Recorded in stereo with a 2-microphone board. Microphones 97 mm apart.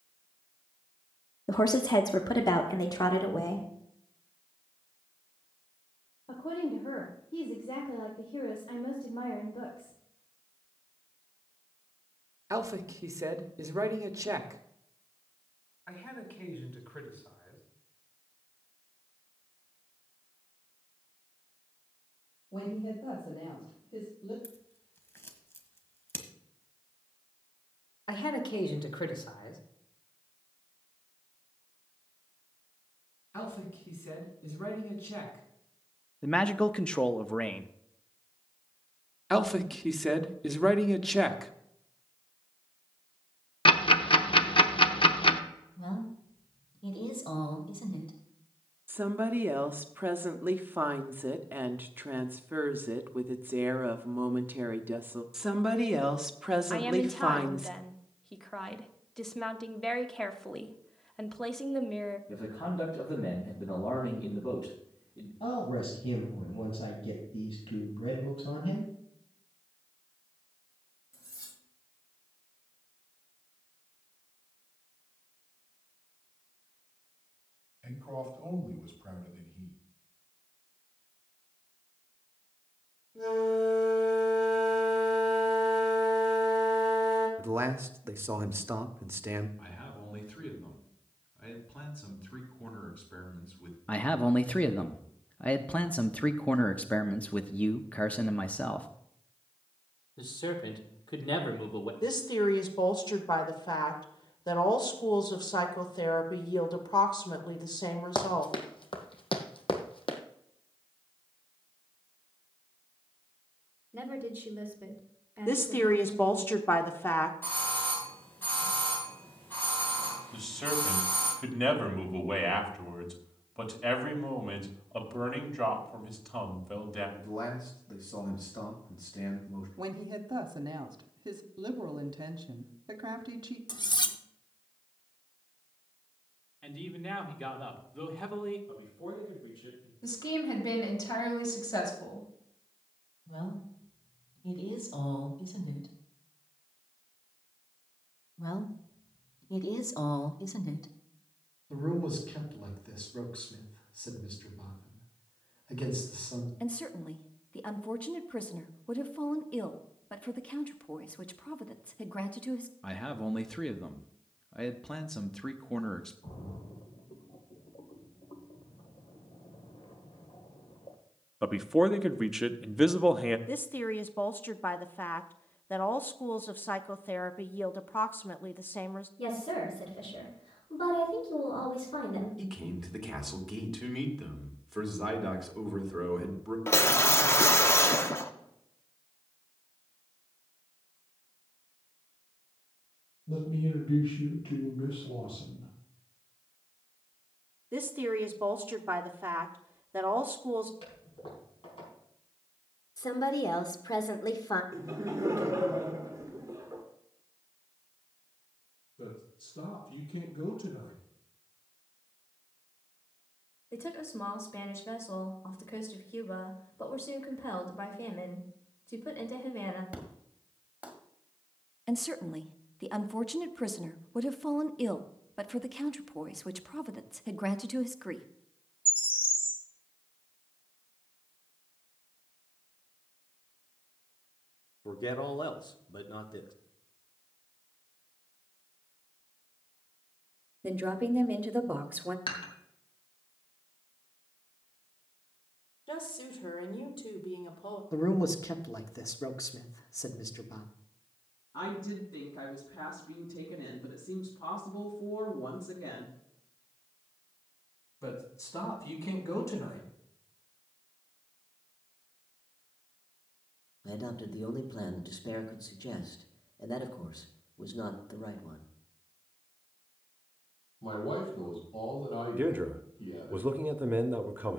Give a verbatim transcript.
The horses' heads were put about and they trotted away. According to her, he is exactly like the heroes I most admire in books. Elphick, he said, is writing a check. I had occasion to criticize. When he had thus announced his lip... I had occasion to criticize. Elphick, he said, is writing a check. The magical control of rain. Elphick, he said, is writing a check. Well, it is all, isn't it? Somebody else presently finds it and transfers it with its air of momentary desolation. Somebody else presently finds... I am in time, then, he cried, dismounting very carefully and placing the mirror... If the conduct of the men had been alarming in the boat... It... I'll arrest him when once I get these two bread hooks on him. Pencroft only was prouder than he. At last they saw him stop and stand. I have only three of them. I had planned some three-corner experiments with... I have only three of them. I had planned some three-corner experiments with you, Carson, and myself. The serpent could never move away. This theory is bolstered by the fact that all schools of psychotherapy yield approximately the same result. Never did she lisp it. This theory is bolstered by the fact... The serpent could never move away afterwards, but every moment a burning drop from his tongue fell down. At last they saw him stop and stand motionless. When he had thus announced his liberal intention, the crafty chief... And even now he got up, though heavily, but before they could reach it... The scheme had been entirely successful. Well, it is all, isn't it? Well, it is all, isn't it? The room was kept like this, Rokesmith, said Mister Bachman, against the sun. And certainly, the unfortunate prisoner would have fallen ill, but for the counterpoise which Providence had granted to his... I have only three of them. I had planned some three-corner exp... But before they could reach it, invisible hand... This theory is bolstered by the fact that all schools of psychotherapy yield approximately the same result. Yes, sir, said Fisher. But I think you will always find them. He came to the castle gate to meet them, for Zydok's overthrow had broken... Let me introduce you to Miss Lawson. This theory is bolstered by the fact that all schools... Somebody else presently fun... But stop, you can't go tonight. They took a small Spanish vessel off the coast of Cuba, but were soon compelled by famine to put into Havana. And certainly, the unfortunate prisoner would have fallen ill, but for the counterpoise which Providence had granted to his grief. Forget all else, but not this. Then dropping them into the box one... Just suit her, and you too being a poet. The room was kept like this, Rokesmith, said Mister Bond. I did think I was past being taken in, but it seems possible for once again. But stop, you can't go tonight. I adopted the only plan that despair could suggest, and that, of course, was not the right one. My wife knows all that I... Deirdre was looking at the men that were coming.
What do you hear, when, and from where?
1.5 s a woman speaking: 40° left (ahead or behind), 0.8 m
6.3 s a woman speaking: 65° left (ahead or behind), 1.7 m
12.5 s a man speaking: 35° right (ahead or behind), 1.0 m
15.9 s a man speaking: 25° left (ahead or behind), 4.5 m
22.5 s a woman speaking: 55° left (ahead or behind), 4 m
24.4 s scissors: 25° left (ahead or behind), 1.5 m
28.1 s a man speaking: 55° left (ahead or behind), 2 m
33.3 s a man speaking: 25° left (ahead or behind), 5 m
36.2 s a man speaking: 10° left (ahead or behind), 0.6 m
39.3 s a man speaking: centre (ahead or behind), 0.9 m
43.6 s ticking: 65° left (ahead or behind), 0.7 m
45.8 s a woman speaking: 65° left (ahead or behind), 3 m
48.9 s a woman speaking: 20° right (ahead or behind), 0.8 m
55.3 s a woman speaking: 5° right (ahead or behind), 1.0 m
56.7 s a woman speaking: 5° left (ahead or behind), 1.0 m
62.3 s a man speaking: 55° left (ahead or behind), 3.5 m
65.4 s a man speaking: 80° left, 3.5 m
71.1 s cutlery clinking: 30° left (ahead or behind), 5.5 m
77.8 s a man speaking: 15° right (ahead or behind), 4 m
83.2 s a flute: centre (ahead or behind), 3.5 m
87.4 s a man speaking: 25° right (ahead or behind), 0.9 m
89.6 s a man speaking: 15° left (ahead or behind), 5 m
93.9 s a man speaking: 15° left (ahead or behind), 0.6 m
100.2 s a man speaking: 55° left (ahead or behind), 1.9 m
102.0 s a woman speaking: 50° left (ahead or behind), 1.7 m
108.2 s running footsteps: 55° left (ahead or behind), 1.8 m; by 110.2 s 65° left (ahead or behind), 1.6 m
113.9 s a woman speaking: 20° right (ahead or behind), 1.7 m
115.5 s a woman speaking: 25° left (ahead or behind), 1.1 m
117.4 s a doorbell: 20° left (ahead or behind), 4.5 m
120.3 s a man speaking: centre (ahead or behind), 2.5 m
127.2 s a man speaking: 50° left (ahead or behind), 2.5 m
129.8 s a woman speaking: 50° right (ahead or behind), 1.2 m
133.7 s cutlery clinking: 50° left (ahead or behind), 0.8 m
136.6 s a man speaking: 5° left (ahead or behind), 1.9 m
138.7 s a man speaking: 65° left (ahead or behind), 6 m
140.0 s a woman speaking: 40° left (ahead or behind), 3 m
143.3 s a woman speaking: 75° left (ahead or behind), 3.5 m
148.4 s a woman speaking: 35° left (ahead or behind), 1.0 m
151.7 s a man speaking: 10° left (ahead or behind), 4.5 m
156.6 s a woman speaking: 15° left (ahead or behind), 1.0 m
162.8 s a man speaking: 5° left (ahead or behind), 0.7 m
166.2 s a splash: 70° left (ahead or behind), 1.6 m
171.4 s a man speaking: 5° right (ahead or behind), 0.6 m
173.5 s a woman speaking: 20° left (ahead or behind), 0.6 m
179.2 s a woman speaking: 80° left, 6 m
182.4 s a man speaking: centre (ahead or behind), 2 m
186.7 s a whoosh: 25° left (ahead or behind), 0.5 m
193.3 s a man speaking: 70° left (ahead or behind), 3 m
197.7 s a woman speaking: 20° right (ahead or behind), 1.3 m
200.8 s a toilet flushing: 80° left, 4.5 m
203.0 s a woman speaking: 40° left (ahead or behind), 1.3 m
204.7 s laughter: 35° right (ahead or behind), 2 m
209.0 s a man speaking: 65° left (ahead or behind), 6.5 m
213.7 s a woman speaking: 30° left (ahead or behind), 2 m
219.9 s an explosion: 15° right (ahead or behind), 1.6 m
221.9 s a woman speaking: centre (ahead or behind), 0.8 m
228.8 s a bird: 20° left (ahead or behind), 2.5 m
234.8 s a man speaking: 45° left (ahead or behind), 1.1 m
240.6 s a woman speaking: 20° right (ahead or behind), 1.1 m
242.3 s dishes clattering: 65° left (ahead or behind), 2.5 m
245.9 s a woman speaking: 60° left (ahead or behind), 2 m
247.9 s a man speaking: 35° left (ahead or behind), 1.3 m
251.5 s a woman speaking: 55° left (ahead or behind), 5 m
258.0 s a man speaking: 30° left (ahead or behind), 4.5 m
263.8 s a man speaking: 40° left (ahead or behind), 1.6 m
270.8 s a man speaking: 75° left (ahead or behind), 4 m
272.4 s a man speaking: 20° right (ahead or behind), 1.1 m